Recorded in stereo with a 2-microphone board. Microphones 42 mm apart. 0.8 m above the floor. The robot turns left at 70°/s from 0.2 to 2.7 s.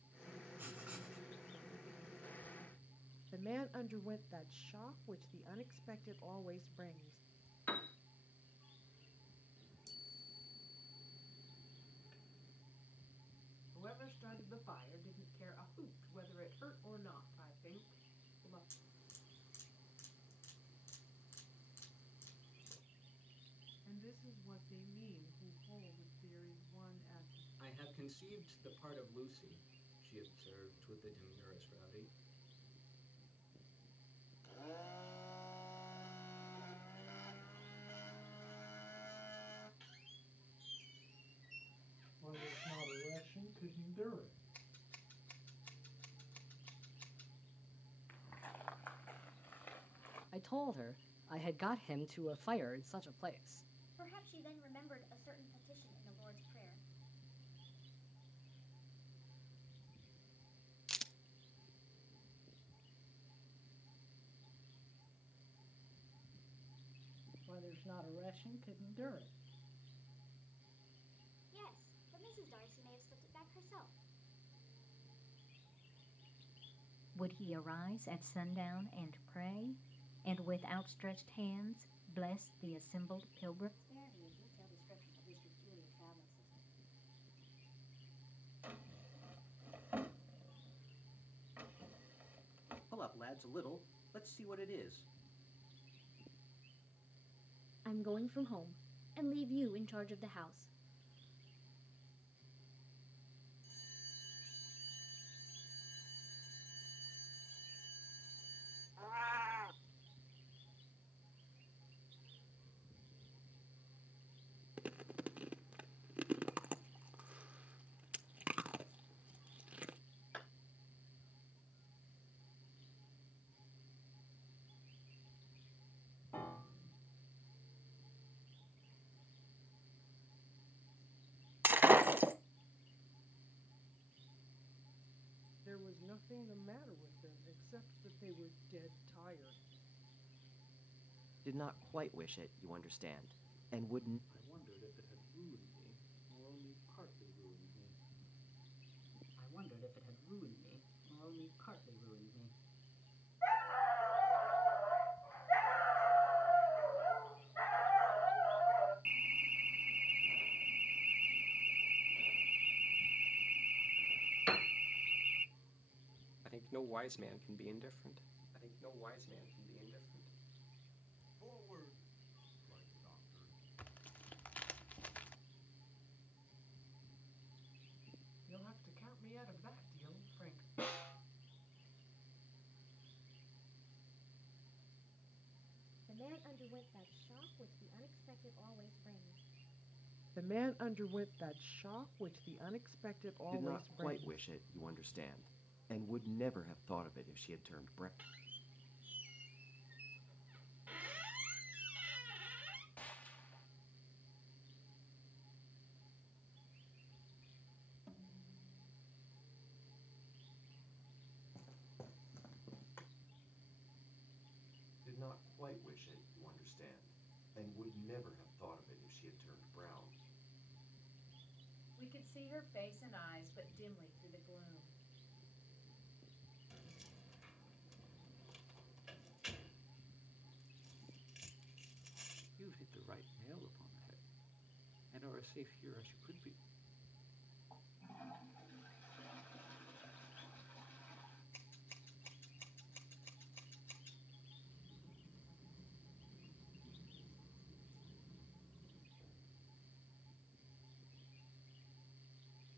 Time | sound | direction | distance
0.6 | writing | 125° right | 7.5 m
3.3 | a woman speaking | 20° right (ahead or behind) | 1.0 m
7.7 | a piano | 45° left (ahead or behind) | 2 m
9.6 | a chime | 5° left (ahead or behind) | 1.9 m
13.7 | a woman speaking | 85° left | 7 m
18.7 | dripping | 80° left | 6.5 m
23.9 | a woman speaking | 65° left (ahead or behind) | 8 m
27.6 | a man speaking | centre (ahead or behind) | 4.5 m
34.4 | a blender | 80° left | 1.7 m
39.8 | a squeak | 10° left (ahead or behind) | 3.5 m
42.2 | a man speaking | 30° left (ahead or behind) | 4.5 m
44.5 | scissors | 45° left (ahead or behind) | 2 m
48.1 | footsteps | 40° left (ahead or behind) | 3.5 m
50.3 | a man speaking | 5° right (ahead or behind) | 0.6 m
54.0 | a woman speaking | 55° left (ahead or behind) | 4.5 m
60.9 | a crack | 15° left (ahead or behind) | 1.1 m
67.5 | a man speaking | 30° right (ahead or behind) | 1.6 m
71.5 | a woman speaking | 35° left (ahead or behind) | 2.5 m
77.2 | a woman speaking | 35° left (ahead or behind) | 0.9 m
83.8 | a woman speaking | 50° left (ahead or behind) | 8 m
88.6 | a drawer | 50° right (ahead or behind) | 1.8 m
92.9 | a man speaking | 60° left (ahead or behind) | 2 m
97.8 | a woman speaking | 15° right (ahead or behind) | 0.7 m
103.6 | a bell | 80° left | 3 m
109.0 | a cat meowing | 70° right (ahead or behind) | 0.5 m
114.8 | chewing | 35° right (ahead or behind) | 0.7 m
120.3 | a clap | 40° left (ahead or behind) | 5 m
126.3 | a piano | 65° left (ahead or behind) | 5.5 m
131.6 | breaking glass | 60° right (ahead or behind) | 1.5 m
135.7 | a woman speaking | 35° right (ahead or behind) | 1.4 m
141.4 | a man speaking | 35° right (ahead or behind) | 0.6 m
144.3 | a man speaking | 40° left (ahead or behind) | 3 m
149.4 | a man speaking | 40° left (ahead or behind) | 3.5 m
153.4 | a dog barking | 80° left | 2.5 m
159.1 | an alarm | 25° right (ahead or behind) | 0.6 m
164.5 | a piano | 30° left (ahead or behind) | 2 m
166.4 | a man speaking | 20° left (ahead or behind) | 1.0 m
168.5 | a man speaking | 55° left (ahead or behind) | 7.5 m
171.4 | a man speaking | centre (ahead or behind) | 4.5 m
173.8 | tearing paper | 40° left (ahead or behind) | 0.6 m
178.5 | a woman speaking | 40° left (ahead or behind) | 7.5 m
180.8 | a snare drum | 45° left (ahead or behind) | 5 m
186.1 | a woman speaking | 35° right (ahead or behind) | 1.3 m
190.4 | a woman speaking | 35° right (ahead or behind) | 0.8 m
193.5 | a man speaking | 40° left (ahead or behind) | 0.7 m
198.2 | a squeak | 40° right (ahead or behind) | 1.6 m
203.0 | a gunshot | 40° left (ahead or behind) | 1.0 m
208.1 | a snare drum | centre (ahead or behind) | 1.8 m
211.6 | footsteps | 75° left (ahead or behind) | 3 m
213.0 | chopping | 60° left (ahead or behind) | 3 m
215.1 | a man speaking | 75° left (ahead or behind) | 4 m
222.0 | a woman speaking | 80° left | 4 m
226.7 | keys jangling | 5° right (ahead or behind) | 2 m
232.6 | a man speaking | 55° right (ahead or behind) | 1.4 m
237.7 | a toilet flushing | 55° left (ahead or behind) | 6.5 m
241.5 | scissors | 65° left (ahead or behind) | 10 m
244.6 | a crack | 40° left (ahead or behind) | 5.5 m
249.2 | an explosion | 5° left (ahead or behind) | 3.5 m